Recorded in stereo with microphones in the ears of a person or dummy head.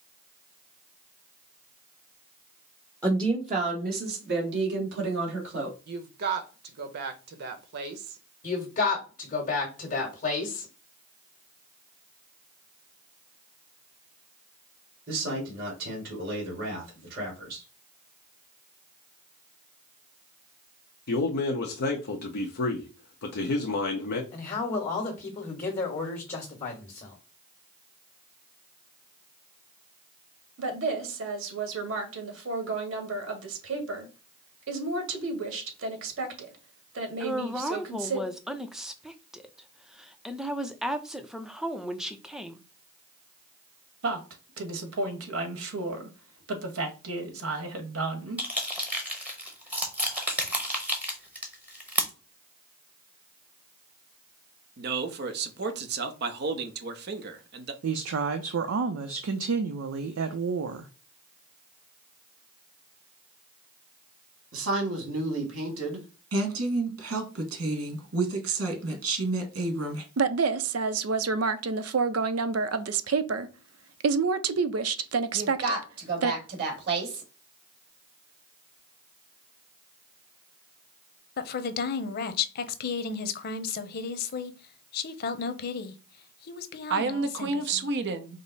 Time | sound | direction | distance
3.0 | a woman speaking | 15° right (ahead or behind) | 0.8 m
5.9 | a woman speaking | 55° right (ahead or behind) | 0.8 m
8.4 | a woman speaking | 40° left (ahead or behind) | 1.7 m
15.1 | a man speaking | 50° right (ahead or behind) | 2 m
21.1 | a man speaking | 55° left (ahead or behind) | 0.8 m
24.3 | a man speaking | 35° left (ahead or behind) | 1.6 m
30.6 | a woman speaking | 70° right (ahead or behind) | 1.9 m
37.2 | a woman speaking | 5° right (ahead or behind) | 0.6 m
44.0 | a woman speaking | 80° right | 1.4 m
48.4 | crushing | centre (ahead or behind) | 0.9 m
54.8 | a man speaking | 55° right (ahead or behind) | 0.7 m
57.8 | a woman speaking | 75° right (ahead or behind) | 0.5 m
64.5 | a man speaking | 75° right (ahead or behind) | 2 m
66.3 | a woman speaking | 80° right | 1.7 m
70.2 | a woman speaking | 75° right (ahead or behind) | 0.6 m
75.3 | a woman speaking | 55° right (ahead or behind) | 3 m
81.4 | a woman speaking | 55° left (ahead or behind) | 0.8 m
86.9 | a woman speaking | 60° right (ahead or behind) | 0.8 m